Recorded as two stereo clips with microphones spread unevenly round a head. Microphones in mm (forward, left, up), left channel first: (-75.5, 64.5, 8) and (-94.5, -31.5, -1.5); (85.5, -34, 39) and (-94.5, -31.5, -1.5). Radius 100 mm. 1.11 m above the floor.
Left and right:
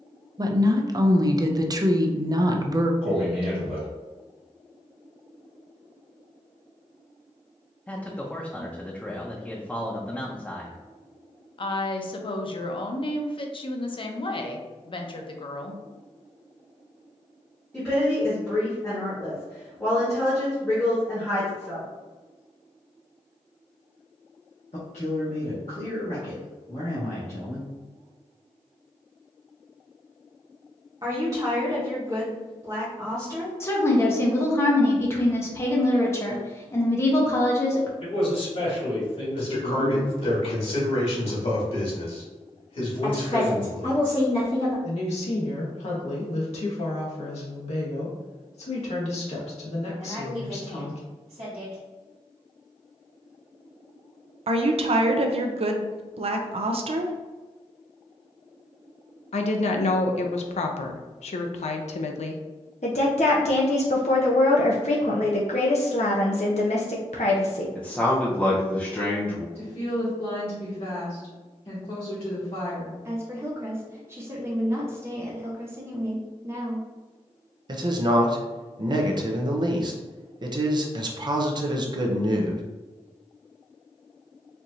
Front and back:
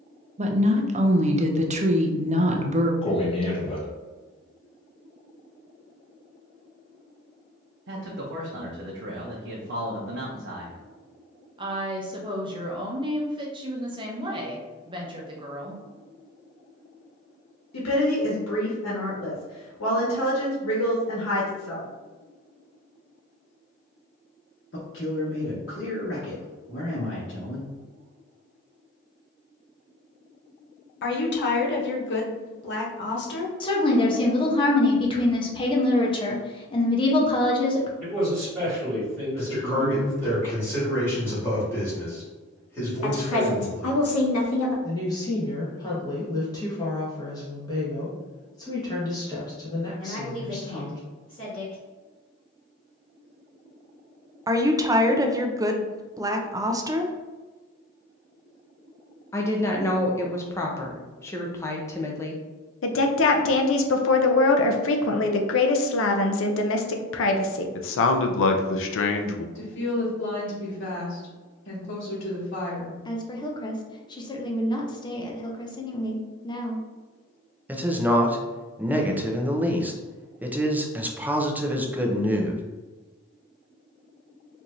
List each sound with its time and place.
0.4 s a woman speaking: 145° right, 0.6 m
3.0 s a man speaking: 65° right, 1.5 m
7.9 s a man speaking: 160° left, 0.7 m
11.6 s a woman speaking: 115° left, 0.7 m
17.7 s a woman speaking: straight ahead, 1.2 m
24.7 s a man speaking: 35° left, 1.5 m
31.0 s a woman speaking: 30° right, 1.0 m
33.6 s a woman speaking: 50° left, 0.6 m
38.0 s a man speaking: 90° left, 1.9 m
39.4 s a man speaking: 80° left, 1.9 m
43.0 s a woman speaking: 15° left, 1.1 m
44.8 s a woman speaking: 75° left, 1.1 m
50.0 s a woman speaking: 70° right, 1.7 m
54.5 s a woman speaking: 115° right, 0.5 m
59.3 s a woman speaking: 80° left, 0.5 m
62.8 s a woman speaking: 30° left, 0.5 m
67.8 s a man speaking: 5° right, 0.5 m
69.5 s a woman speaking: 30° left, 1.7 m
73.0 s a woman speaking: 70° right, 0.7 m
77.7 s a man speaking: 110° right, 0.6 m